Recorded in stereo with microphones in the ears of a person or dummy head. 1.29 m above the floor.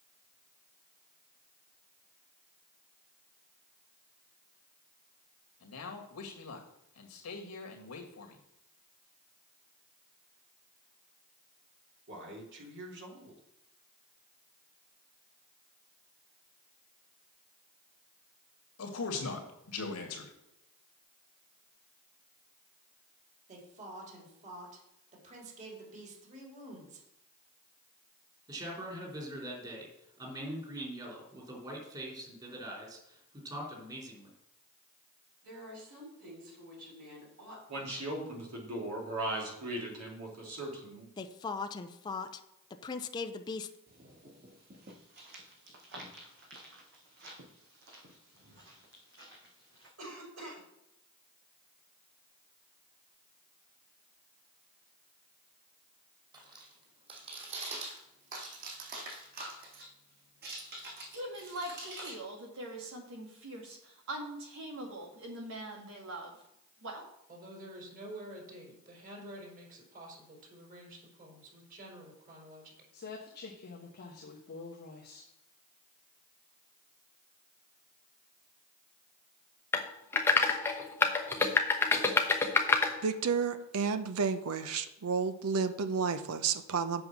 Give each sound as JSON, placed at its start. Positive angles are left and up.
{"t": 5.6, "sound": "a man speaking", "side_deg": 80, "distance_m": 2.0}
{"t": 12.1, "sound": "a man speaking", "side_deg": -65, "distance_m": 2.5}
{"t": 18.8, "sound": "a man speaking", "side_deg": 85, "distance_m": 2.0}
{"t": 23.5, "sound": "a woman speaking", "side_deg": -40, "distance_m": 3.5}
{"t": 28.5, "sound": "a man speaking", "side_deg": -25, "distance_m": 3.0}
{"t": 35.4, "sound": "a woman speaking", "side_deg": -85, "distance_m": 5.5}
{"t": 37.7, "sound": "a man speaking", "side_deg": -85, "distance_m": 3.0}
{"t": 41.2, "sound": "a woman speaking", "side_deg": 20, "distance_m": 0.5}
{"t": 43.9, "sound": "footsteps", "side_deg": -50, "distance_m": 4.0}
{"t": 50.0, "sound": "a cough", "side_deg": -85, "distance_m": 5.5}
{"t": 56.3, "sound": "footsteps", "side_deg": -20, "distance_m": 2.5}
{"t": 61.1, "sound": "a woman speaking", "side_deg": -70, "distance_m": 2.0}
{"t": 67.3, "sound": "a woman speaking", "side_deg": -45, "distance_m": 4.0}
{"t": 72.9, "sound": "a woman speaking", "side_deg": 55, "distance_m": 1.2}
{"t": 79.7, "sound": "typing on a keyboard", "side_deg": 15, "distance_m": 1.0}
{"t": 83.0, "sound": "a woman speaking", "side_deg": -80, "distance_m": 0.7}